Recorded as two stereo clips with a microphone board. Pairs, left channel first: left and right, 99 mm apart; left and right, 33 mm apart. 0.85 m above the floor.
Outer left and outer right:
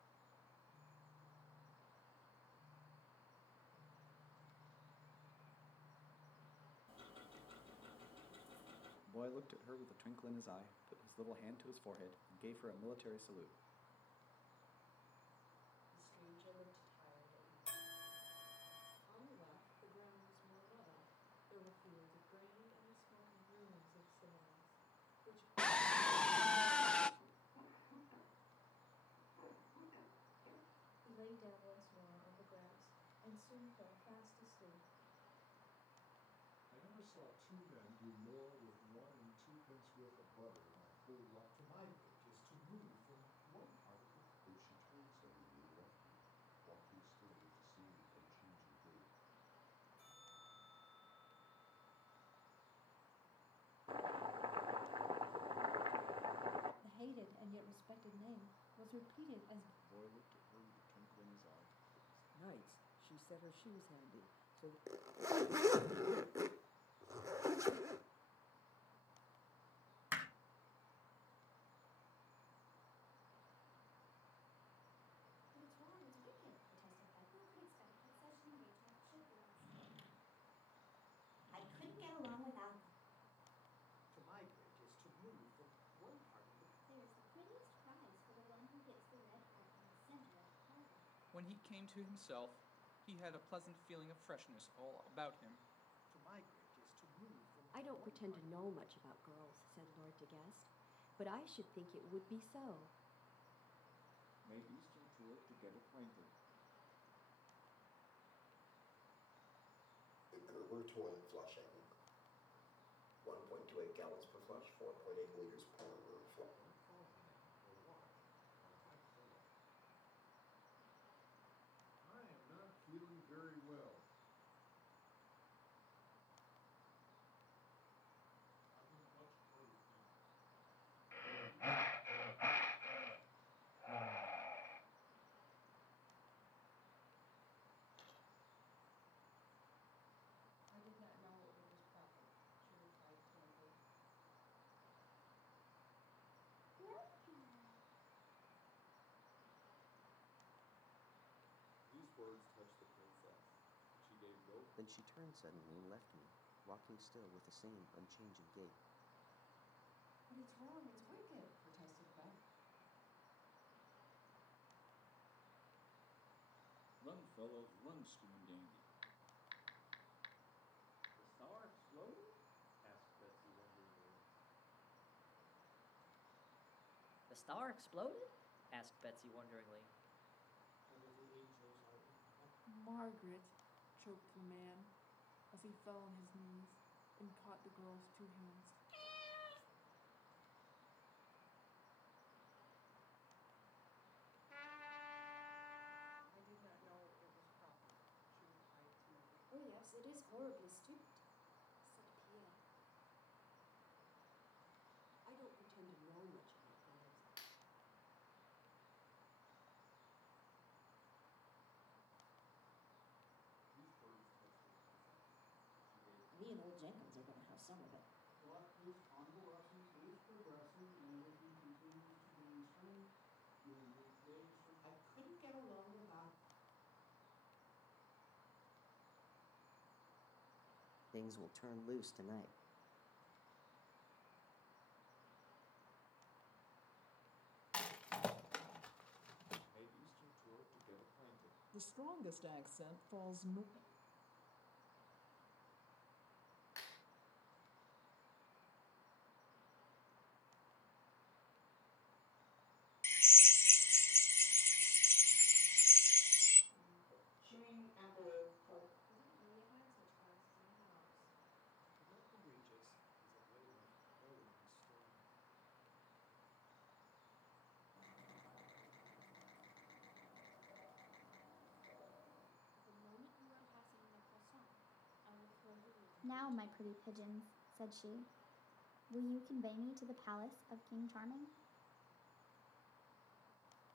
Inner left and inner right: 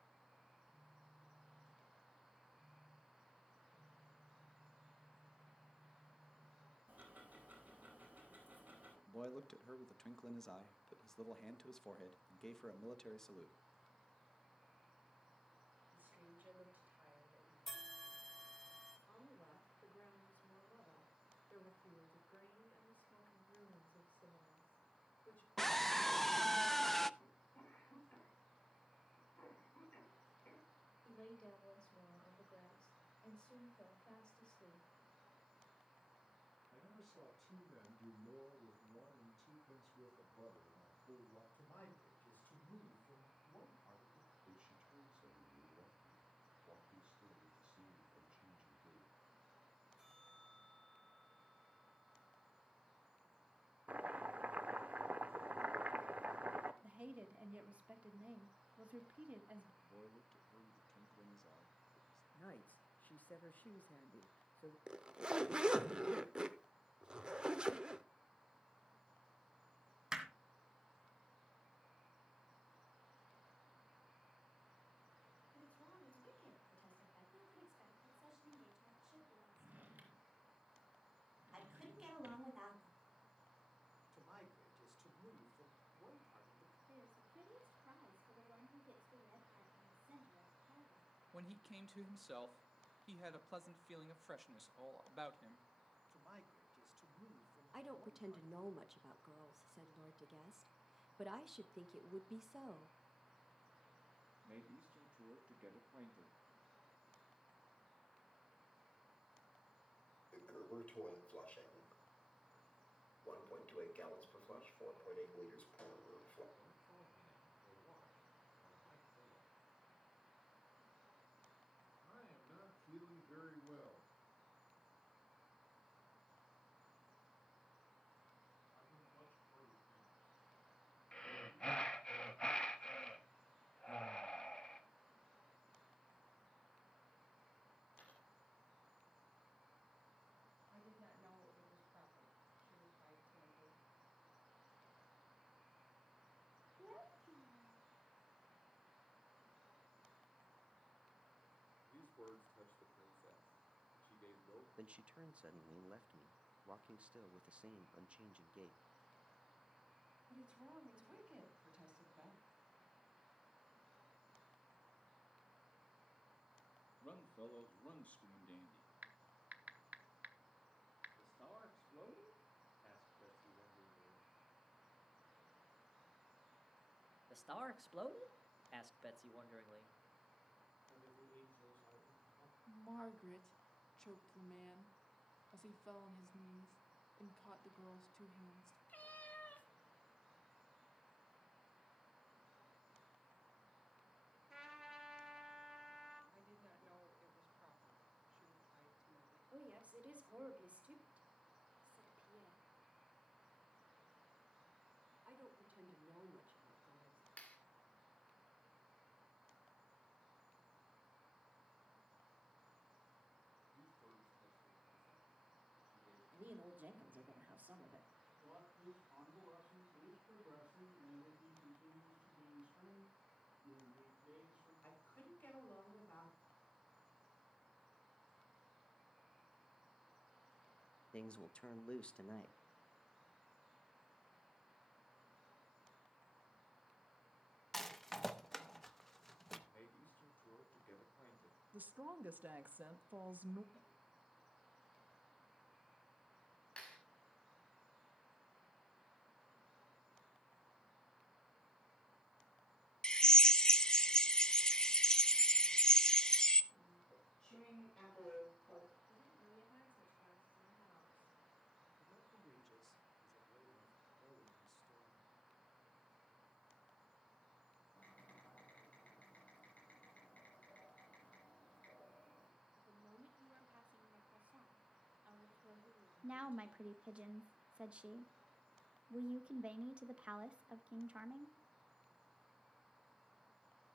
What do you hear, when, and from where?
0.5 s a phone buzzing: 75° right (ahead or behind), 3.5 m
6.9 s ticking: 65° right (ahead or behind), 4.5 m
9.1 s a man speaking: 15° left (ahead or behind), 0.7 m
15.9 s a woman speaking: 80° right, 4 m
17.7 s a bell: 10° left (ahead or behind), 3 m
19.1 s a woman speaking: 65° left (ahead or behind), 3 m
25.6 s a scream: 10° left (ahead or behind), 0.5 m
27.2 s a cough: 65° left (ahead or behind), 3.5 m
31.1 s a woman speaking: 30° left (ahead or behind), 4 m
36.7 s a man speaking: 5° left (ahead or behind), 6.5 m
41.5 s a man speaking: 70° left (ahead or behind), 5 m
44.5 s a man speaking: 35° right (ahead or behind), 4 m
50.0 s a bell: 15° right (ahead or behind), 3.5 m
53.9 s chopping: 60° right (ahead or behind), 0.8 m
56.8 s a woman speaking: 50° right (ahead or behind), 1.4 m
59.8 s a man speaking: 15° left (ahead or behind), 1.0 m
62.3 s a woman speaking: 65° left (ahead or behind), 0.7 m
64.9 s a zipper: 30° right (ahead or behind), 0.6 m
70.1 s hammering: 20° right (ahead or behind), 1.7 m
75.5 s a woman speaking: 50° left (ahead or behind), 4 m
77.3 s a woman speaking: 20° right (ahead or behind), 3 m
79.5 s a drawer: 80° right, 3.5 m
81.5 s a woman speaking: 15° right (ahead or behind), 6.5 m
84.1 s a man speaking: 10° right (ahead or behind), 2.5 m
86.9 s a woman speaking: 65° right (ahead or behind), 2 m
91.3 s a man speaking: 5° right (ahead or behind), 0.7 m
96.1 s a man speaking: 10° right (ahead or behind), 1.3 m
97.7 s a woman speaking: 10° right (ahead or behind), 0.6 m
104.4 s a man speaking: 50° right (ahead or behind), 1.1 m
110.3 s a toilet flushing: 50° left (ahead or behind), 2 m
116.5 s a man speaking: 30° left (ahead or behind), 3 m
122.0 s a man speaking: 20° left (ahead or behind), 2.5 m
128.7 s a man speaking: 75° left (ahead or behind), 7.5 m
131.1 s breathing: 30° left (ahead or behind), 1.0 m
138.0 s a dropped coin: 70° left (ahead or behind), 6 m
140.7 s a woman speaking: 60° right (ahead or behind), 4.5 m
146.8 s a child speaking: 10° right (ahead or behind), 1.4 m
151.9 s a man speaking: 75° left (ahead or behind), 2.5 m
154.8 s a man speaking: 40° right (ahead or behind), 0.5 m
160.3 s a woman speaking: 35° right (ahead or behind), 3.5 m
167.0 s a man speaking: 50° left (ahead or behind), 1.3 m
169.0 s typing on a keyboard: 60° right (ahead or behind), 0.8 m
171.2 s a man speaking: 15° left (ahead or behind), 1.6 m
177.3 s a man speaking: centre (ahead or behind), 1.0 m
180.9 s a man speaking: 75° left (ahead or behind), 3.5 m
182.7 s a woman speaking: 20° left (ahead or behind), 1.2 m
188.9 s a cat meowing: 65° left (ahead or behind), 1.2 m
194.5 s a trumpet: 15° right (ahead or behind), 2.5 m
196.3 s a woman speaking: 30° right (ahead or behind), 2 m
199.5 s a woman speaking: 50° right (ahead or behind), 2.5 m
205.2 s a woman speaking: 60° right (ahead or behind), 2.5 m
207.4 s a clap: 60° left (ahead or behind), 2 m
213.7 s a man speaking: 30° right (ahead or behind), 7 m
216.3 s a woman speaking: 75° right (ahead or behind), 2.0 m
218.4 s a man speaking: 45° right (ahead or behind), 3.5 m
224.8 s a woman speaking: 75° left (ahead or behind), 3 m
231.1 s a man speaking: 35° left (ahead or behind), 0.6 m
237.7 s a rattle: 10° left (ahead or behind), 0.8 m
239.7 s a man speaking: 80° left, 2.5 m
241.7 s a woman speaking: 65° right (ahead or behind), 0.7 m
243.7 s a snare drum: 10° left (ahead or behind), 7 m
246.8 s a clap: 30° left (ahead or behind), 6 m
253.0 s a drill: 25° left (ahead or behind), 0.6 m
256.7 s chewing: 20° left (ahead or behind), 5.5 m
259.1 s a woman speaking: 80° left, 7 m
262.0 s a man speaking: 10° left (ahead or behind), 2.5 m
268.0 s typing on a keyboard: 50° left (ahead or behind), 7.5 m
272.8 s a woman speaking: 60° right (ahead or behind), 1.7 m
276.2 s a woman speaking: 40° right (ahead or behind), 0.8 m